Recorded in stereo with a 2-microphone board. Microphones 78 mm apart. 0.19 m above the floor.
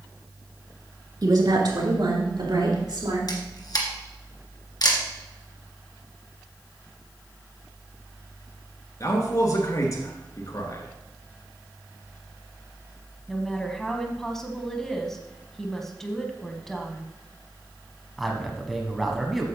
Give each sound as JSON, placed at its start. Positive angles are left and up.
{"t": 1.2, "sound": "a woman speaking", "side_deg": -60, "distance_m": 3.0}
{"t": 3.3, "sound": "a camera shutter", "side_deg": 55, "distance_m": 1.9}
{"t": 9.0, "sound": "a man speaking", "side_deg": 50, "distance_m": 2.5}
{"t": 13.3, "sound": "a woman speaking", "side_deg": 5, "distance_m": 1.3}
{"t": 18.2, "sound": "a man speaking", "side_deg": 0, "distance_m": 1.2}